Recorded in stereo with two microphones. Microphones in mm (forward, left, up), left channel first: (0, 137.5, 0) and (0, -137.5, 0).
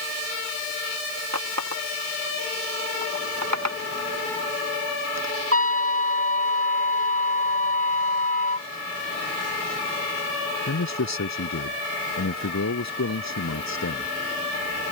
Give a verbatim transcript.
The mistress said she did, and if the girl was willing she might stay.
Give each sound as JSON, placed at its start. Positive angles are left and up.
{"t": 1.3, "sound": "a running tap", "side_deg": -75}
{"t": 5.5, "sound": "a trumpet", "side_deg": -55}
{"t": 10.7, "sound": "a man speaking", "side_deg": 75}